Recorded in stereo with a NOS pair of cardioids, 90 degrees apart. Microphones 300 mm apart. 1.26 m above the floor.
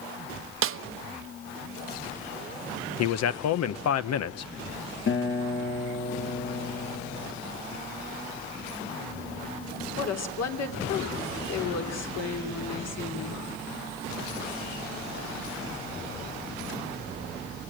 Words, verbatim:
He was at home in five minutes. What a splendid coat, they will exclaim when they see me.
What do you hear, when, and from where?
0.6 s a snare drum: 50° right, 0.9 m
3.0 s a man speaking: 65° left, 1.1 m
5.1 s a guitar: 55° left, 3.5 m
10.0 s a woman speaking: 65° left, 3.5 m